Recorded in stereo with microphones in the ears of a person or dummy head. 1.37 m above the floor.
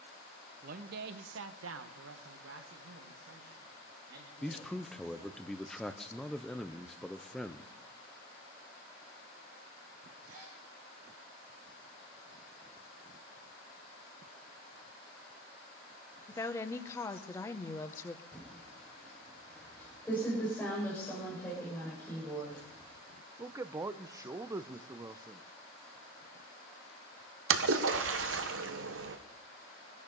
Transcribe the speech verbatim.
One day he sat down to rest on grassy hill in the sunshine. These proved, however, to be the tracks not of enemies, but of friends. Without any cause that I knew of to have... This is the sound of someone typing on a keyboard. Don't get Barton's shoulders, Mister Wilson.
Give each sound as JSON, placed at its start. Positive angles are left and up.
{"t": 0.6, "sound": "a man speaking", "side_deg": -50, "distance_m": 0.9}
{"t": 4.4, "sound": "a man speaking", "side_deg": 5, "distance_m": 0.6}
{"t": 10.3, "sound": "a gasp", "side_deg": -50, "distance_m": 2.5}
{"t": 16.3, "sound": "a woman speaking", "side_deg": 20, "distance_m": 1.0}
{"t": 18.3, "sound": "typing on a keyboard", "side_deg": 10, "distance_m": 5.5}
{"t": 23.4, "sound": "a man speaking", "side_deg": -20, "distance_m": 0.6}
{"t": 27.5, "sound": "a splash", "side_deg": -70, "distance_m": 1.2}